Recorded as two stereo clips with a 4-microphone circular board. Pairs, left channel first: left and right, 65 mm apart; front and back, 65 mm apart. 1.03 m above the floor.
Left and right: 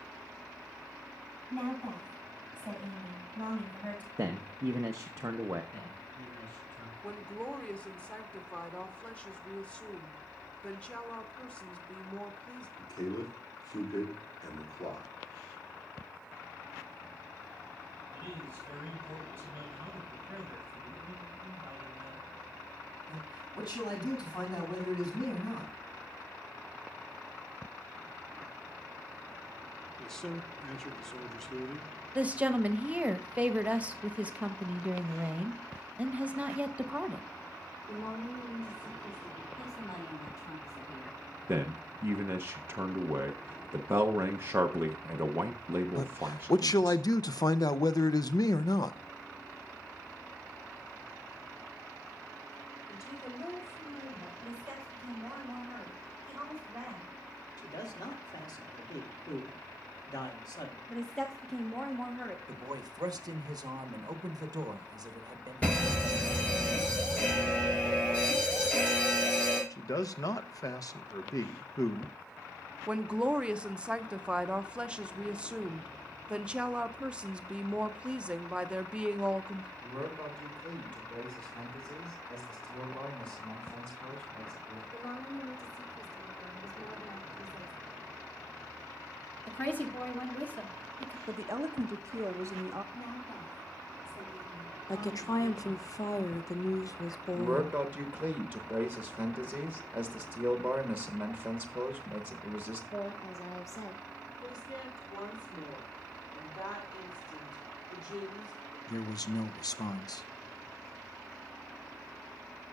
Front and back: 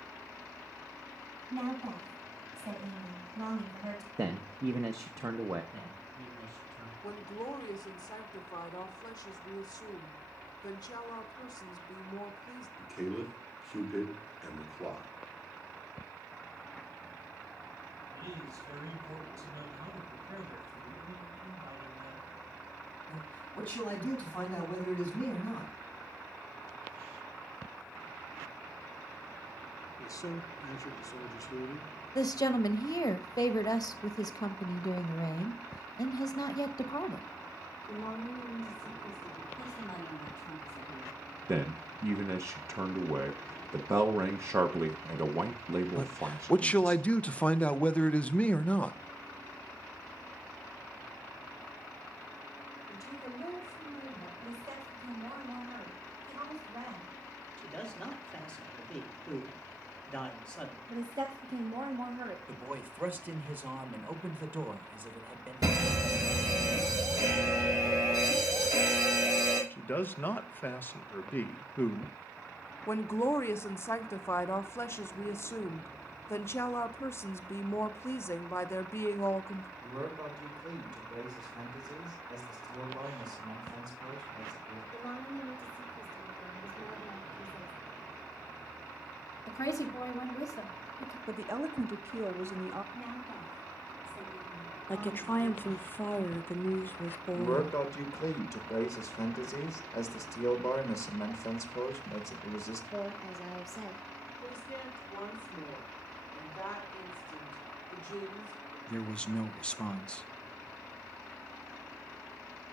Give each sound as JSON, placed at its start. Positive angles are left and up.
{"t": 1.5, "sound": "a woman speaking", "azimuth_deg": 155, "distance_m": 6.5}
{"t": 4.2, "sound": "a man speaking", "azimuth_deg": -140, "distance_m": 0.7}
{"t": 5.7, "sound": "a man speaking", "azimuth_deg": 155, "distance_m": 5.0}
{"t": 7.0, "sound": "a woman speaking", "azimuth_deg": 15, "distance_m": 1.4}
{"t": 12.8, "sound": "a man speaking", "azimuth_deg": 95, "distance_m": 3.0}
{"t": 18.1, "sound": "a man speaking", "azimuth_deg": -155, "distance_m": 5.5}
{"t": 23.1, "sound": "a man speaking", "azimuth_deg": 70, "distance_m": 7.5}
{"t": 30.0, "sound": "a man speaking", "azimuth_deg": 5, "distance_m": 1.0}
{"t": 32.1, "sound": "a woman speaking", "azimuth_deg": -20, "distance_m": 1.0}
{"t": 37.9, "sound": "a woman speaking", "azimuth_deg": 45, "distance_m": 3.0}
{"t": 39.6, "sound": "a woman speaking", "azimuth_deg": 55, "distance_m": 6.0}
{"t": 41.5, "sound": "a man speaking", "azimuth_deg": -145, "distance_m": 0.6}
{"t": 46.0, "sound": "a man speaking", "azimuth_deg": 70, "distance_m": 0.5}
{"t": 52.9, "sound": "a woman speaking", "azimuth_deg": 40, "distance_m": 4.0}
{"t": 54.4, "sound": "a woman speaking", "azimuth_deg": -160, "distance_m": 6.0}
{"t": 57.6, "sound": "a man speaking", "azimuth_deg": 75, "distance_m": 2.0}
{"t": 60.9, "sound": "a woman speaking", "azimuth_deg": 170, "distance_m": 1.1}
{"t": 62.5, "sound": "a man speaking", "azimuth_deg": -115, "distance_m": 1.0}
{"t": 65.6, "sound": "a fire alarm", "azimuth_deg": 160, "distance_m": 6.0}
{"t": 69.7, "sound": "a man speaking", "azimuth_deg": 60, "distance_m": 0.8}
{"t": 72.9, "sound": "a woman speaking", "azimuth_deg": -20, "distance_m": 0.7}
{"t": 79.8, "sound": "a man speaking", "azimuth_deg": 160, "distance_m": 7.0}
{"t": 84.9, "sound": "a woman speaking", "azimuth_deg": 70, "distance_m": 2.5}
{"t": 89.5, "sound": "a woman speaking", "azimuth_deg": 30, "distance_m": 1.6}
{"t": 91.3, "sound": "a woman speaking", "azimuth_deg": -135, "distance_m": 0.8}
{"t": 92.9, "sound": "a woman speaking", "azimuth_deg": 105, "distance_m": 2.0}
{"t": 94.9, "sound": "a woman speaking", "azimuth_deg": 60, "distance_m": 0.7}
{"t": 97.3, "sound": "a man speaking", "azimuth_deg": -25, "distance_m": 0.9}
{"t": 102.9, "sound": "a woman speaking", "azimuth_deg": 90, "distance_m": 1.1}
{"t": 104.4, "sound": "a woman speaking", "azimuth_deg": 65, "distance_m": 7.5}
{"t": 108.9, "sound": "a man speaking", "azimuth_deg": 75, "distance_m": 0.6}